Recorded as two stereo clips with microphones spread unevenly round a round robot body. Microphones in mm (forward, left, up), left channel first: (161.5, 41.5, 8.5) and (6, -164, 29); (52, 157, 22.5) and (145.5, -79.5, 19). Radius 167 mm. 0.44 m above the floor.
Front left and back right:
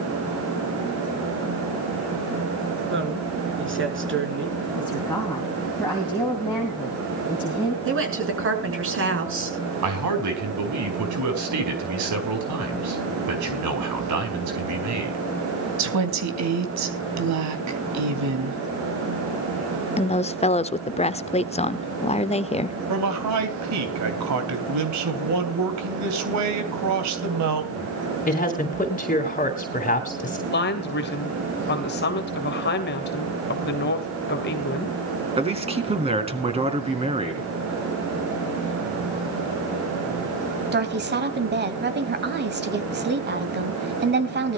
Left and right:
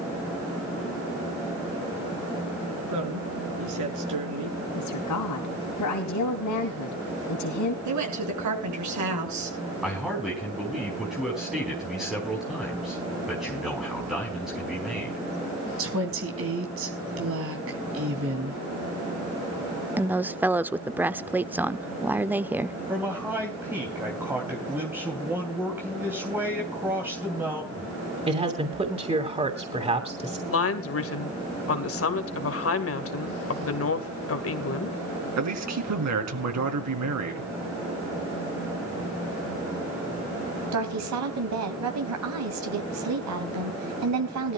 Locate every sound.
2.9 s a woman speaking: 85° right, 5.5 m
4.8 s a woman speaking: 135° left, 2.5 m
7.8 s a woman speaking: 90° right, 7 m
9.8 s a man speaking: 155° right, 4.5 m
15.8 s a woman speaking: 115° right, 3.5 m
20.0 s a woman speaking: 10° left, 0.9 m
22.9 s a man speaking: 150° right, 3 m
28.3 s a man speaking: 5° right, 3 m
30.5 s a woman speaking: 100° left, 2 m
35.4 s a man speaking: 60° right, 4.5 m
40.7 s a woman speaking: 75° right, 3 m